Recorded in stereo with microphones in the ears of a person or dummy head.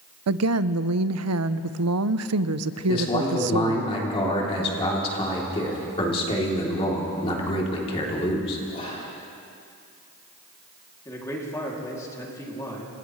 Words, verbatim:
Again, the lean hand with long fingers appeared this above the sword. This life of mine I guard as God's high gift, from scathe and wrong, not greatly care to lose. In a great fireplace, ten feet wide,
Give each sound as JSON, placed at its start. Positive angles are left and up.
{"t": 0.3, "sound": "a woman speaking", "side_deg": -80, "distance_m": 0.6}
{"t": 2.9, "sound": "a man speaking", "side_deg": 25, "distance_m": 3.0}
{"t": 8.7, "sound": "whispering", "side_deg": 35, "distance_m": 7.5}
{"t": 11.1, "sound": "a man speaking", "side_deg": 15, "distance_m": 2.5}